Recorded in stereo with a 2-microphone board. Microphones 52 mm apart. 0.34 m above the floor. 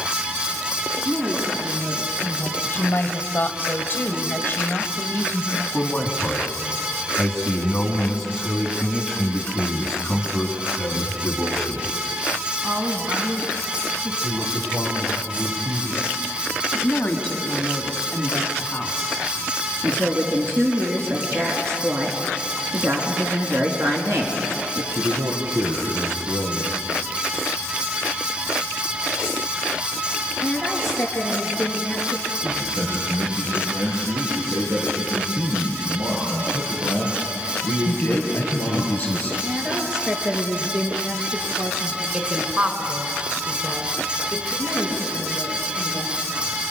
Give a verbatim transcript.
She might have thought so too, had she not believed her. For my part, I see no necessary connection between discomfort and devotion. All of you to look upon Mary took no notice and left the house. And so within two years of Jack's flight, he got to give him a very fine name. It is not clear in this world. And I said that I didn't have to... That is connected to Nancy to say that if it continues tomorrow, we will get economic business. And I expect that it didn't have to part. It's impossible, he said. It's Mary took no notice and left the house.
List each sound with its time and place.
1.0 s a woman speaking: 40° right (ahead or behind), 3.5 m; by 3.2 s 60° right (ahead or behind), 3 m
2.7 s a woman speaking: 35° left (ahead or behind), 2.0 m
5.7 s a man speaking: 10° left (ahead or behind), 3.5 m
12.6 s a woman speaking: 55° right (ahead or behind), 3.5 m
14.2 s a man speaking: 60° right (ahead or behind), 7 m
16.7 s a woman speaking: 15° left (ahead or behind), 2.5 m
19.8 s a woman speaking: 55° right (ahead or behind), 4 m
24.9 s a man speaking: 70° right (ahead or behind), 5.5 m
30.4 s a woman speaking: centre (ahead or behind), 6 m
32.4 s a man speaking: 50° right (ahead or behind), 7.5 m
37.9 s a man speaking: 35° left (ahead or behind), 5.5 m
39.4 s a woman speaking: 15° right (ahead or behind), 5.5 m
42.1 s a woman speaking: 30° right (ahead or behind), 3 m
44.5 s a woman speaking: 70° right (ahead or behind), 7 m